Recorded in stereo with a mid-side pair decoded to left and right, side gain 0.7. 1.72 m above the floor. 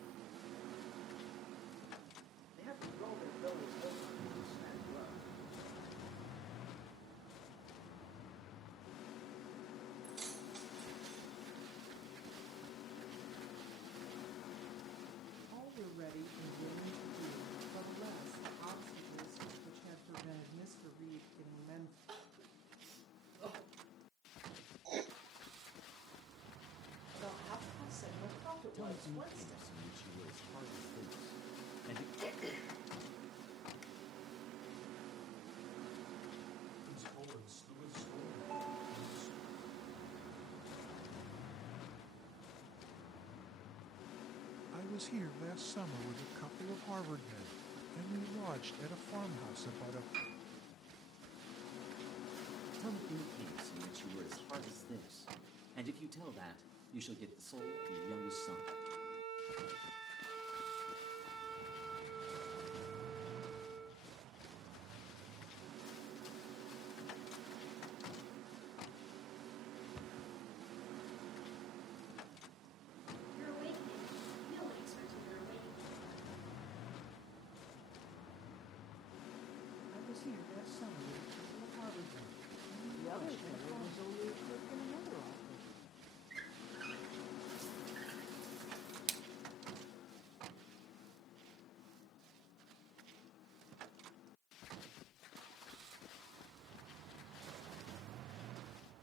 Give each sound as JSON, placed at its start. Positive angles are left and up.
{"t": 2.6, "sound": "a man speaking", "azimuth_deg": -65, "distance_m": 3.0}
{"t": 4.2, "sound": "an explosion", "azimuth_deg": -50, "distance_m": 1.3}
{"t": 10.0, "sound": "keys jangling", "azimuth_deg": -35, "distance_m": 3.5}
{"t": 15.5, "sound": "a woman speaking", "azimuth_deg": -65, "distance_m": 1.3}
{"t": 22.1, "sound": "crying", "azimuth_deg": -55, "distance_m": 6.0}
{"t": 24.9, "sound": "writing", "azimuth_deg": -55, "distance_m": 0.8}
{"t": 27.1, "sound": "a woman speaking", "azimuth_deg": -60, "distance_m": 5.5}
{"t": 28.7, "sound": "a man speaking", "azimuth_deg": 40, "distance_m": 0.9}
{"t": 32.2, "sound": "throat clearing", "azimuth_deg": 5, "distance_m": 1.8}
{"t": 36.8, "sound": "a man speaking", "azimuth_deg": -65, "distance_m": 9.0}
{"t": 38.4, "sound": "a ringtone", "azimuth_deg": -35, "distance_m": 6.0}
{"t": 44.7, "sound": "a man speaking", "azimuth_deg": -20, "distance_m": 0.5}
{"t": 50.1, "sound": "a piano", "azimuth_deg": -65, "distance_m": 4.5}
{"t": 52.8, "sound": "a man speaking", "azimuth_deg": -25, "distance_m": 2.0}
{"t": 57.6, "sound": "a flute", "azimuth_deg": -50, "distance_m": 3.0}
{"t": 70.0, "sound": "a cupboard door", "azimuth_deg": 5, "distance_m": 0.8}
{"t": 73.4, "sound": "a woman speaking", "azimuth_deg": -45, "distance_m": 9.0}
{"t": 79.9, "sound": "a man speaking", "azimuth_deg": 0, "distance_m": 1.7}
{"t": 83.0, "sound": "a woman speaking", "azimuth_deg": 45, "distance_m": 0.8}
{"t": 86.3, "sound": "a squeak", "azimuth_deg": -30, "distance_m": 1.9}
{"t": 89.1, "sound": "a splash", "azimuth_deg": -45, "distance_m": 0.9}